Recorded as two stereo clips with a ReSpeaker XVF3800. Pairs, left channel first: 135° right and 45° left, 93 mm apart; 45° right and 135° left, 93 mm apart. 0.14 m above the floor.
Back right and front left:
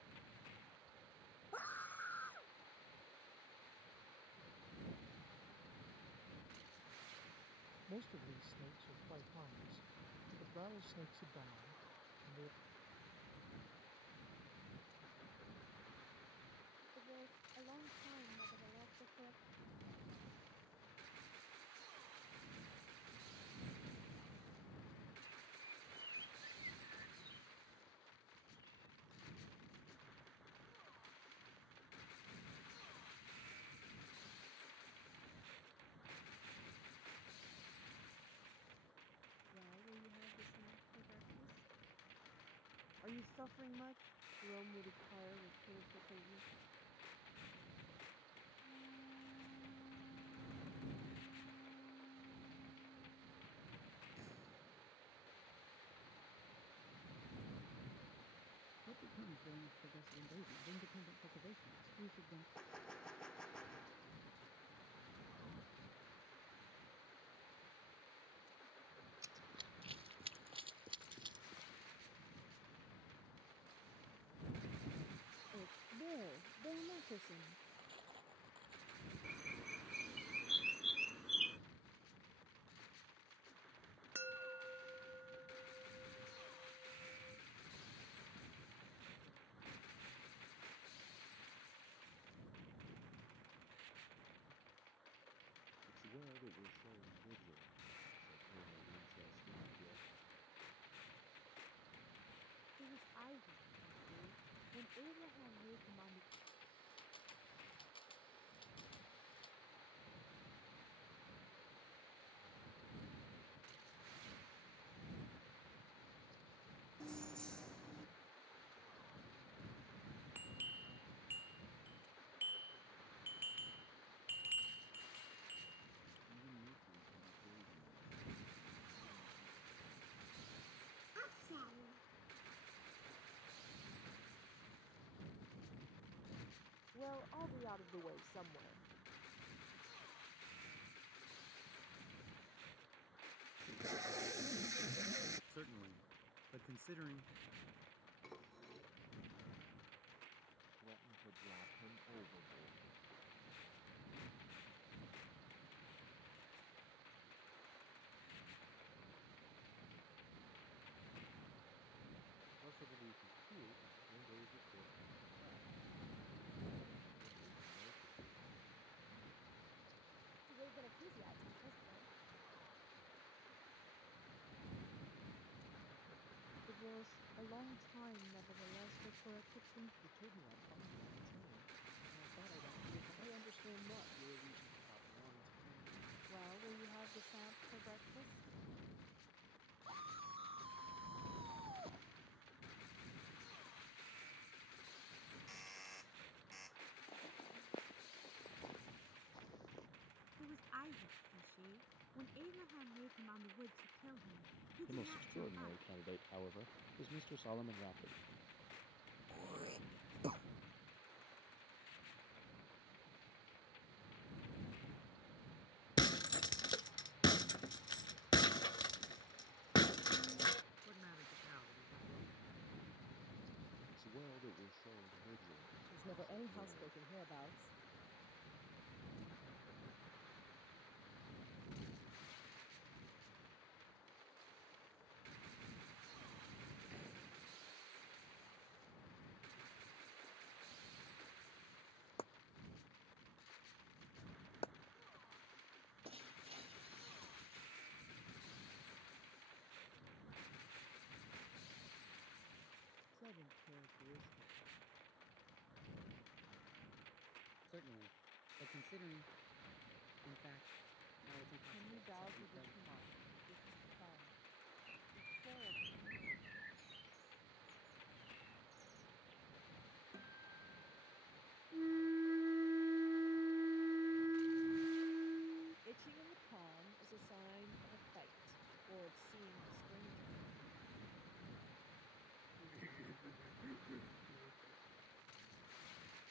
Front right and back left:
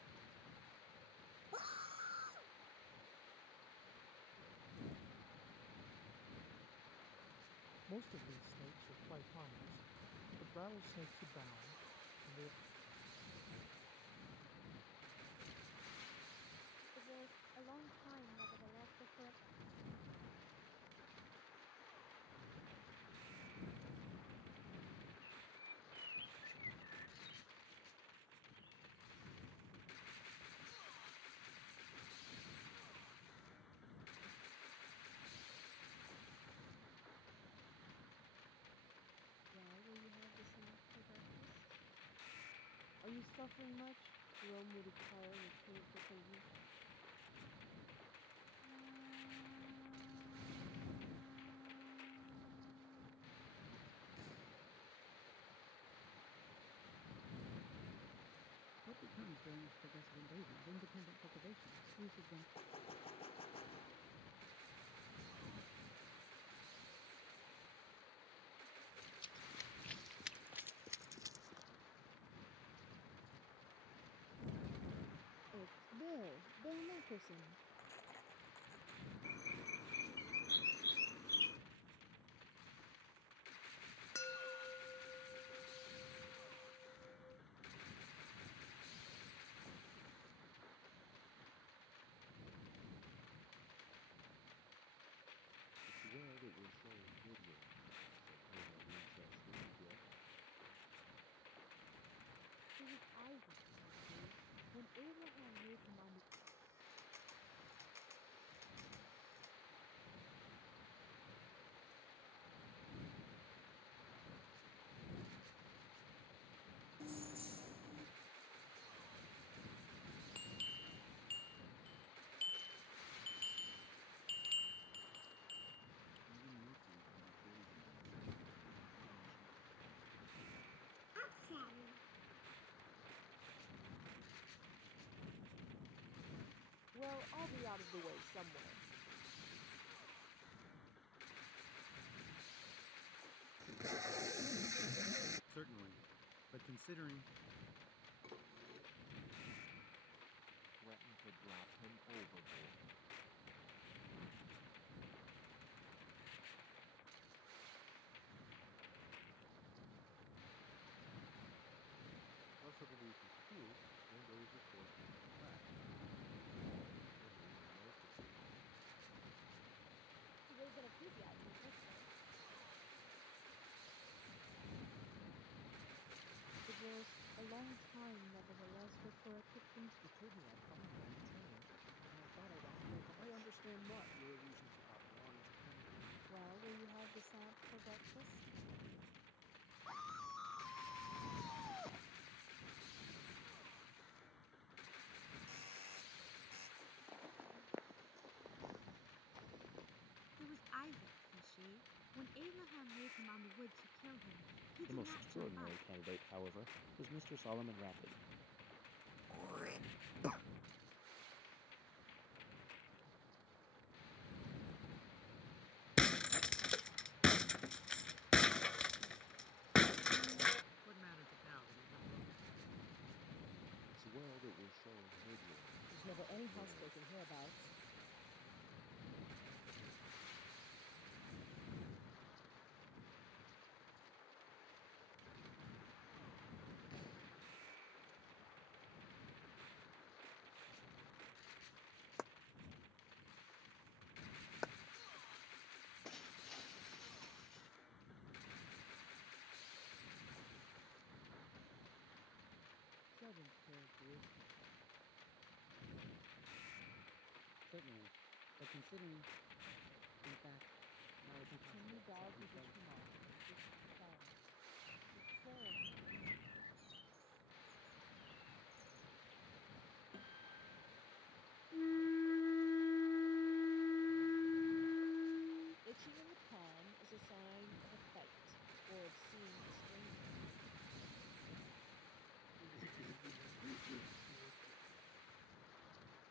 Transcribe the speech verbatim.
Most of these snakes are quite harmless, but rattlesnakes abound, and they It was a long time, nevertheless, before Well, will you have the snake for breakfast? Are you suffering much? Jerome would inquire with painful faintness. What becomes during its progressive invasion of independent cultivation? Whose exemption? It's Bill. Bill Nackerson. It's well that we're showing vigilance, so pay our interest when we get it. It was Isaac's birthday when Abraham laid him on the Even Mercury can be brazen in this world, not to mention astrology. Action! Well, I'll be out of the way somewhere. Certainly, but considering threatened to drop him overboard. Most of the news is true when those reports are fact. When there is no proof. It's a little bit of enthusiasm, isn't there? It was a long time, nevertheless, before I could con- You told me I'd find you on the train, and I thought I'd ask your advice. I understand not your illusions about lines of energy. Well, will you have the samp for breakfast? It was Isaac, Cliché. When Abraham laid him on the wood to kill him, he The did most not extraordinary jump up. candidate, however, was Mister Solomon Rafferty. What matters it now that he's not broken? It's well that we're showing vigilance. There's never so any housebreaking hereabouts. Seventh characteristic. Certainly, but considering, in fact, now it's impossible. Henry bowed with a smile and distant silence. It's so. Itching in the palm is a sign of a fight or of seeing a stranger.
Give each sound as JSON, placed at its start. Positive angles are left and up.
{"t": 1.5, "sound": "a scream", "azimuth_deg": 155}
{"t": 7.9, "sound": "a man speaking", "azimuth_deg": 20}
{"t": 16.9, "sound": "a woman speaking", "azimuth_deg": 15}
{"t": 18.4, "sound": "a violin", "azimuth_deg": 175}
{"t": 25.2, "sound": "a bird", "azimuth_deg": 0}
{"t": 39.5, "sound": "a woman speaking", "azimuth_deg": 165}
{"t": 43.0, "sound": "a woman speaking", "azimuth_deg": -20}
{"t": 48.6, "sound": "a flute", "azimuth_deg": -115}
{"t": 54.2, "sound": "an explosion", "azimuth_deg": 95}
{"t": 58.9, "sound": "a man speaking", "azimuth_deg": -125}
{"t": 62.5, "sound": "a gunshot", "azimuth_deg": -55}
{"t": 69.2, "sound": "running footsteps", "azimuth_deg": -15}
{"t": 75.5, "sound": "a woman speaking", "azimuth_deg": 95}
{"t": 77.8, "sound": "tearing paper", "azimuth_deg": 15}
{"t": 79.2, "sound": "a bird", "azimuth_deg": -40}
{"t": 84.2, "sound": "a bell", "azimuth_deg": -5}
{"t": 95.9, "sound": "a man speaking", "azimuth_deg": 100}
{"t": 102.8, "sound": "a woman speaking", "azimuth_deg": 130}
{"t": 106.3, "sound": "a camera shutter", "azimuth_deg": -160}
{"t": 117.0, "sound": "keys jangling", "azimuth_deg": 145}
{"t": 120.3, "sound": "a bell", "azimuth_deg": 110}
{"t": 126.3, "sound": "a man speaking", "azimuth_deg": 45}
{"t": 131.2, "sound": "a child speaking", "azimuth_deg": 80}
{"t": 136.9, "sound": "a woman speaking", "azimuth_deg": 180}
{"t": 143.6, "sound": "tape being pulled", "azimuth_deg": 90}
{"t": 145.5, "sound": "a man speaking", "azimuth_deg": 5}
{"t": 148.2, "sound": "dishes clattering", "azimuth_deg": 135}
{"t": 150.8, "sound": "a man speaking", "azimuth_deg": 65}
{"t": 162.6, "sound": "a man speaking", "azimuth_deg": 70}
{"t": 168.2, "sound": "a thud", "azimuth_deg": -145}
{"t": 170.5, "sound": "a woman speaking", "azimuth_deg": -10}
{"t": 176.7, "sound": "a woman speaking", "azimuth_deg": 170}
{"t": 180.0, "sound": "a man speaking", "azimuth_deg": -170}
{"t": 183.2, "sound": "a man speaking", "azimuth_deg": 20}
{"t": 186.3, "sound": "a woman speaking", "azimuth_deg": 120}
{"t": 189.9, "sound": "a scream", "azimuth_deg": 40}
{"t": 195.5, "sound": "a doorbell", "azimuth_deg": 135}
{"t": 197.1, "sound": "footsteps", "azimuth_deg": -150}
{"t": 200.4, "sound": "a woman speaking", "azimuth_deg": 30}
{"t": 204.9, "sound": "a man speaking", "azimuth_deg": -165}
{"t": 209.3, "sound": "throat clearing", "azimuth_deg": 60}
{"t": 216.0, "sound": "breaking glass", "azimuth_deg": -125}
{"t": 220.8, "sound": "a man speaking", "azimuth_deg": 30}
{"t": 223.9, "sound": "a man speaking", "azimuth_deg": 180}
{"t": 225.9, "sound": "a woman speaking", "azimuth_deg": -70}
{"t": 236.9, "sound": "an explosion", "azimuth_deg": -25}
{"t": 242.2, "sound": "chopping", "azimuth_deg": -140}
{"t": 246.1, "sound": "breaking glass", "azimuth_deg": 40}
{"t": 253.1, "sound": "a man speaking", "azimuth_deg": 65}
{"t": 257.7, "sound": "a man speaking", "azimuth_deg": 135}
{"t": 261.7, "sound": "a woman speaking", "azimuth_deg": 145}
{"t": 264.9, "sound": "a bird", "azimuth_deg": 135}
{"t": 270.1, "sound": "a guitar", "azimuth_deg": 100}
{"t": 271.7, "sound": "a flute", "azimuth_deg": 0}
{"t": 275.9, "sound": "a woman speaking", "azimuth_deg": 105}
{"t": 282.6, "sound": "laughter", "azimuth_deg": -20}